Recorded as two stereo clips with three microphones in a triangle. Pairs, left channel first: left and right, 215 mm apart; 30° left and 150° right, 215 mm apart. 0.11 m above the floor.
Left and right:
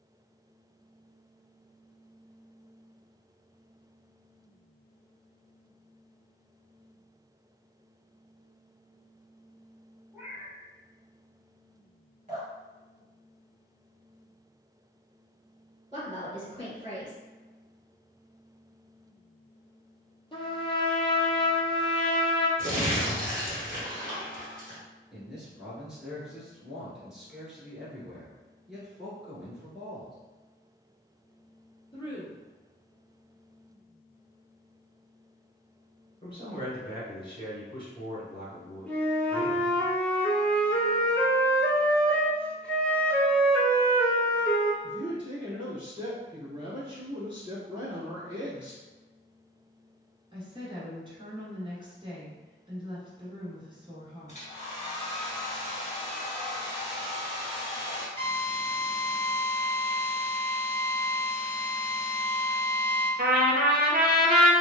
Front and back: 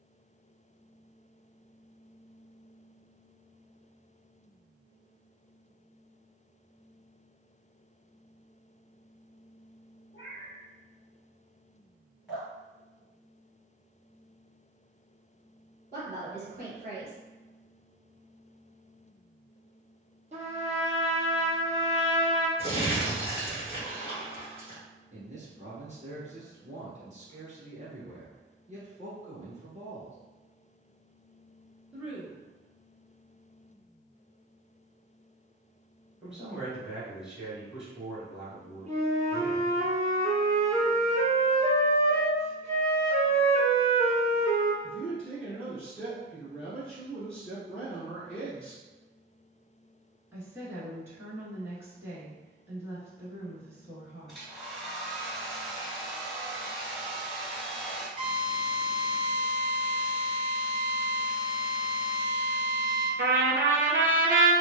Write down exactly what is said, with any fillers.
Walkabout is a quaint phrase. In this province there exists want and scarcity everywhere, yet folk go in for balls. Through. From somewhere at the back of the shed, he pushed forward a block of wood. If you had taken another step, Peter Rabbit, you would have stepped right on our eggs. I said I would return on the next day, and left the room with a sore heart.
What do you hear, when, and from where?
10.1 s a cat meowing: 5° right, 1.1 m
12.3 s dripping: 65° right, 2.0 m
15.9 s a woman speaking: 150° right, 1.9 m
20.3 s a trumpet: 155° left, 0.8 m
22.6 s crumpling: 150° right, 1.6 m
25.1 s a man speaking: 175° right, 1.5 m
31.9 s a woman speaking: 130° left, 1.2 m
36.2 s a man speaking: 125° left, 1.8 m
38.9 s a flute: 175° left, 0.6 m
44.8 s a man speaking: 50° right, 1.5 m
50.3 s a woman speaking: 90° right, 1.2 m
54.3 s a hair dryer: 120° left, 1.2 m
58.2 s a drill: 70° right, 1.7 m
63.2 s a trumpet: 125° right, 0.5 m